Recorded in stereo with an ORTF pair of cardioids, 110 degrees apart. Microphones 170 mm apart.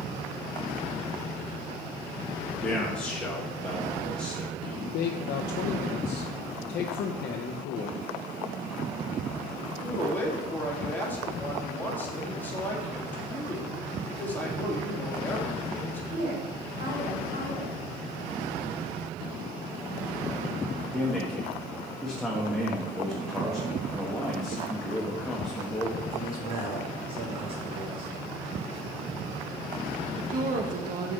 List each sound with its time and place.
2.6 s a man speaking: 5° left, 1.2 m
4.9 s a man speaking: 70° left, 0.9 m
9.6 s a man speaking: 10° left, 2.5 m
16.1 s a woman speaking: 35° right, 4 m
20.8 s a man speaking: straight ahead, 1.4 m
26.1 s a man speaking: 30° right, 2 m
30.2 s a woman speaking: 55° right, 1.4 m